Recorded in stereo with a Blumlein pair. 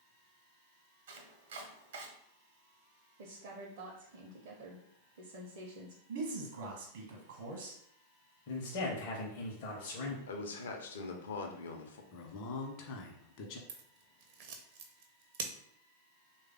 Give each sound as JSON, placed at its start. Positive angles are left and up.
{"t": 1.1, "sound": "chopping", "azimuth_deg": -60, "distance_m": 0.8}
{"t": 3.2, "sound": "a woman speaking", "azimuth_deg": -55, "distance_m": 0.6}
{"t": 6.1, "sound": "a man speaking", "azimuth_deg": -65, "distance_m": 1.0}
{"t": 8.5, "sound": "a man speaking", "azimuth_deg": 45, "distance_m": 0.7}
{"t": 10.3, "sound": "a man speaking", "azimuth_deg": 65, "distance_m": 0.6}
{"t": 12.1, "sound": "a man speaking", "azimuth_deg": 45, "distance_m": 0.9}
{"t": 13.7, "sound": "scissors", "azimuth_deg": -50, "distance_m": 0.6}